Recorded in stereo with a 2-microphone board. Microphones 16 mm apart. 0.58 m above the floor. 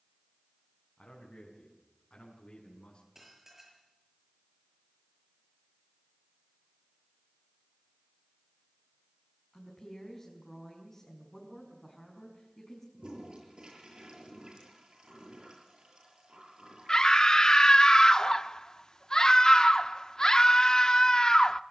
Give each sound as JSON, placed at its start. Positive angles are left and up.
{"t": 1.0, "sound": "a man speaking", "side_deg": 80, "distance_m": 6.5}
{"t": 3.1, "sound": "dishes clattering", "side_deg": -20, "distance_m": 7.5}
{"t": 9.5, "sound": "a woman speaking", "side_deg": 15, "distance_m": 5.5}
{"t": 12.9, "sound": "a toilet flushing", "side_deg": -60, "distance_m": 7.5}
{"t": 16.9, "sound": "a scream", "side_deg": 45, "distance_m": 0.8}